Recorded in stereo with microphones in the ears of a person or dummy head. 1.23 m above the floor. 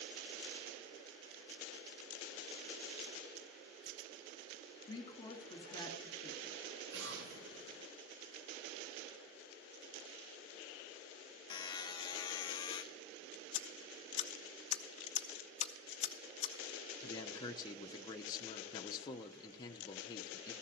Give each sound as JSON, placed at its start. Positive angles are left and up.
{"t": 4.9, "sound": "a woman speaking", "side_deg": 25, "distance_m": 1.9}
{"t": 6.9, "sound": "an explosion", "side_deg": -75, "distance_m": 1.3}
{"t": 11.5, "sound": "a buzzer", "side_deg": 30, "distance_m": 0.5}
{"t": 13.6, "sound": "ticking", "side_deg": 40, "distance_m": 0.5}
{"t": 17.0, "sound": "a man speaking", "side_deg": 20, "distance_m": 0.8}